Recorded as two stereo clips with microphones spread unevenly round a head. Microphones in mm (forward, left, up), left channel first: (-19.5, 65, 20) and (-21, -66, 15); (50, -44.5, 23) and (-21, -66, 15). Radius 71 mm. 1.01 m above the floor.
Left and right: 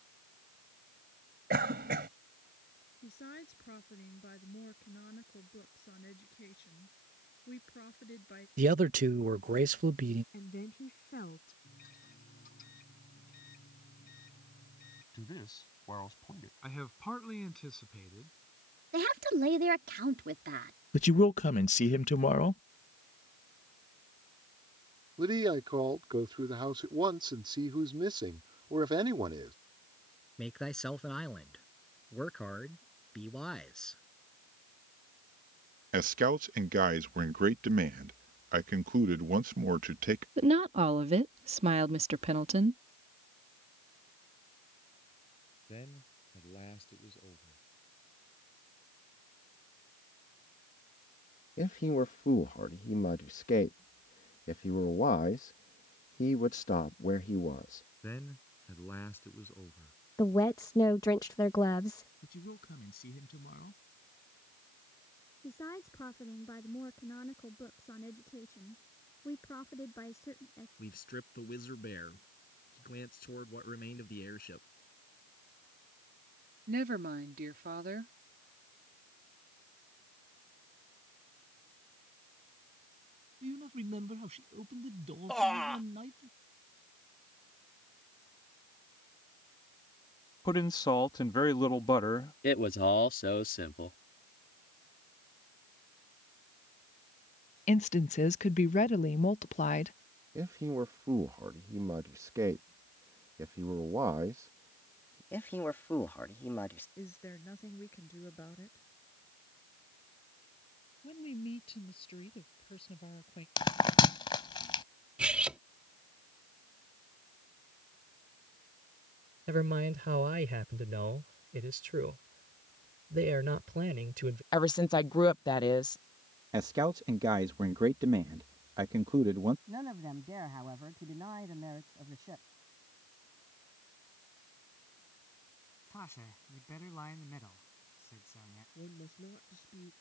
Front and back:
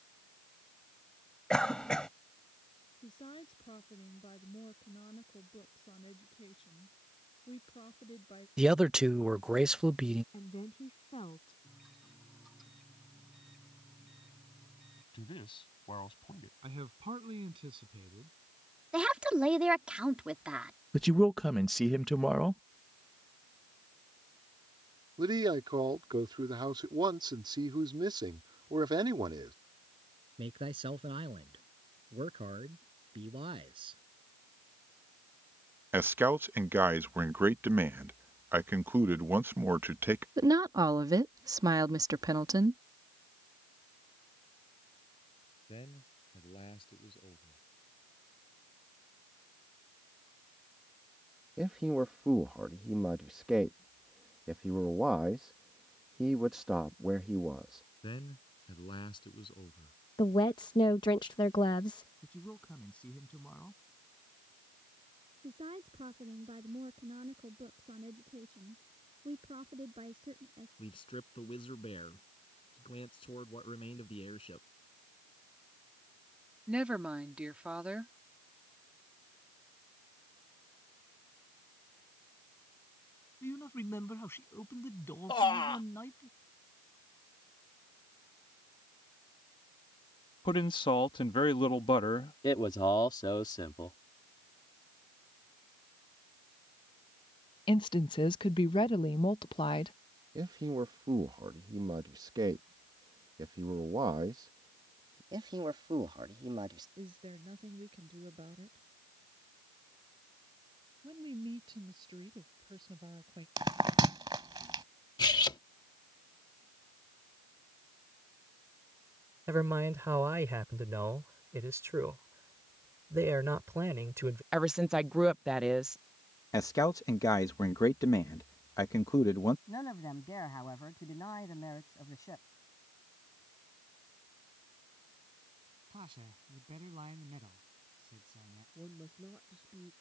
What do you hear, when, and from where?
1.5 s a cough: 60° right
3.0 s a woman speaking: 70° left
8.6 s a man speaking: 85° right
10.3 s a woman speaking: 60° left
11.6 s a microwave: 105° left
15.1 s a man speaking: 25° left
16.6 s a man speaking: 175° left
18.9 s a woman speaking: 85° right
20.9 s a man speaking: 110° left
25.2 s a man speaking: 145° right
30.4 s a man speaking: 175° left
35.9 s a man speaking: 105° right
40.4 s a woman speaking: 130° right
45.7 s a man speaking: 35° left
51.6 s a man speaking: 110° left
58.0 s a man speaking: 15° left
60.2 s a woman speaking: 25° left
62.2 s a man speaking: 100° left
65.4 s a woman speaking: 160° left
70.8 s a man speaking: 60° left
76.7 s a woman speaking: 90° right
83.4 s a man speaking: 40° right
85.3 s a man speaking: straight ahead
90.5 s a man speaking: 30° left
92.4 s a man speaking: 70° left
97.7 s a woman speaking: 50° left
100.3 s a man speaking: 155° right
105.3 s a man speaking: 165° left
107.0 s a woman speaking: 160° left
111.0 s a woman speaking: 140° left
113.6 s a bell: 140° left
115.2 s cutlery clinking: 5° right
119.5 s a man speaking: 110° right
124.5 s a woman speaking: 130° left
126.5 s a man speaking: 25° right
129.7 s a man speaking: 20° right
135.9 s a man speaking: 160° left
138.8 s a woman speaking: 115° left